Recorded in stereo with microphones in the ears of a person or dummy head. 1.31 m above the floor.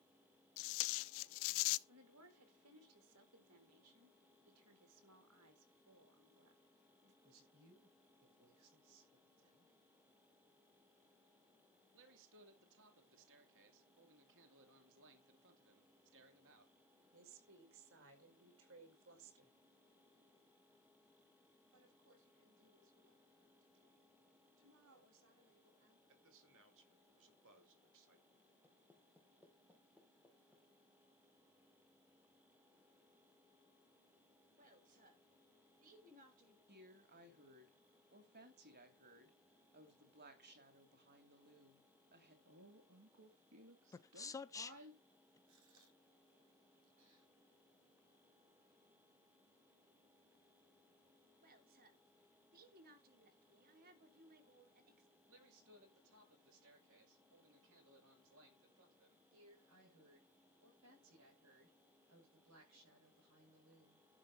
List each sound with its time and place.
0.6 s tape being pulled: 75° left (ahead or behind), 0.8 m
1.9 s a woman speaking: 80° right, 4 m
7.2 s a man speaking: 75° right (ahead or behind), 7.5 m
11.9 s a man speaking: 60° right (ahead or behind), 3 m
17.1 s a woman speaking: 70° right (ahead or behind), 5 m
21.6 s a woman speaking: 75° right (ahead or behind), 7.5 m
26.1 s a man speaking: 65° right (ahead or behind), 4 m
28.6 s footsteps: 5° right (ahead or behind), 3.5 m; by 30.7 s centre (ahead or behind), 5 m
34.6 s a woman speaking: 40° right (ahead or behind), 6.5 m
36.7 s a woman speaking: 50° right (ahead or behind), 3 m
42.5 s a woman speaking: 85° right, 3 m
43.9 s a man speaking: 15° left (ahead or behind), 0.8 m
45.5 s a gasp: 85° right, 8.5 m
51.4 s a woman speaking: 45° right (ahead or behind), 3.5 m
55.3 s a man speaking: 70° right (ahead or behind), 7.5 m
59.3 s a woman speaking: 85° right, 7.5 m